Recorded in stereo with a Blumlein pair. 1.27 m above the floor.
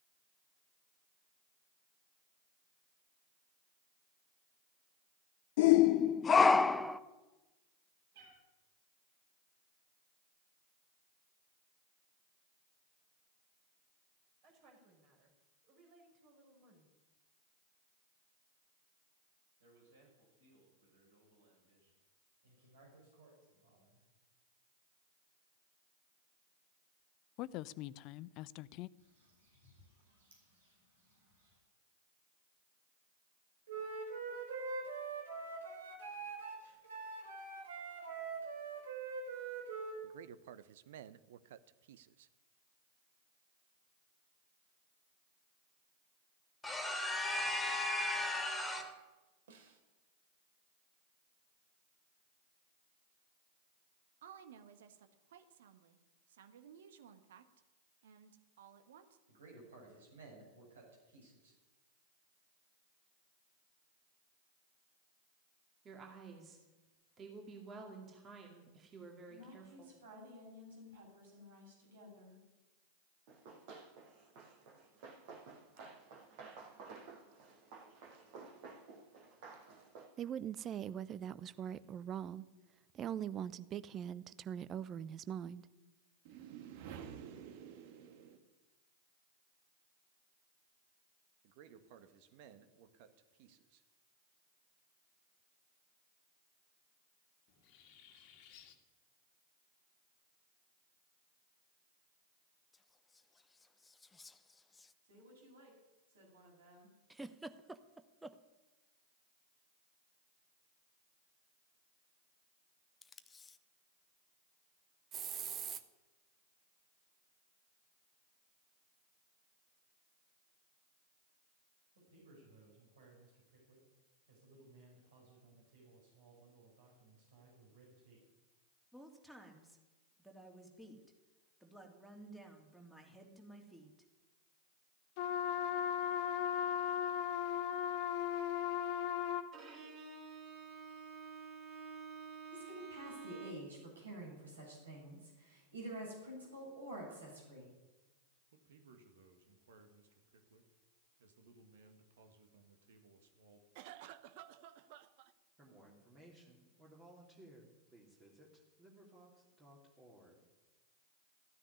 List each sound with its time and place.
5.6 s a shout: 55° left, 0.6 m; by 7.0 s straight ahead, 1.0 m
8.1 s a cat meowing: 55° right, 7 m
14.4 s a woman speaking: 35° right, 6 m
19.6 s a man speaking: 70° right, 7.5 m
22.4 s a man speaking: 65° right, 7 m
27.4 s a woman speaking: 40° left, 0.5 m
29.0 s a bird: 70° right, 9 m
33.7 s a flute: 65° right, 4 m
40.0 s a man speaking: 55° right, 0.8 m
46.6 s a scream: 10° left, 3 m
49.5 s a snare drum: 60° right, 2.5 m
54.2 s a woman speaking: 60° right, 1.4 m
59.3 s a man speaking: 65° right, 7 m
65.8 s a woman speaking: 25° right, 2.5 m
69.3 s a woman speaking: 60° right, 8 m
73.3 s running footsteps: 45° right, 4 m
80.2 s a woman speaking: 30° right, 0.6 m
86.2 s a whoosh: 50° right, 1.6 m
91.4 s a man speaking: 45° right, 1.6 m
97.5 s a bird: 40° left, 1.9 m
102.7 s whispering: 10° left, 0.8 m
105.0 s a woman speaking: 60° right, 8 m
107.1 s a giggle: 5° right, 0.8 m
113.0 s tape being pulled: 15° left, 0.8 m
115.1 s a hiss: 30° right, 1.1 m
122.0 s a man speaking: 60° right, 6.5 m
128.9 s a woman speaking: 5° right, 3 m
135.2 s a trumpet: 45° left, 1.4 m
139.5 s a violin: 35° right, 6 m
142.5 s a woman speaking: 70° right, 8.5 m
148.5 s a man speaking: 60° right, 2 m
153.8 s a cough: 50° right, 1.0 m
155.6 s a woman speaking: 20° right, 3.5 m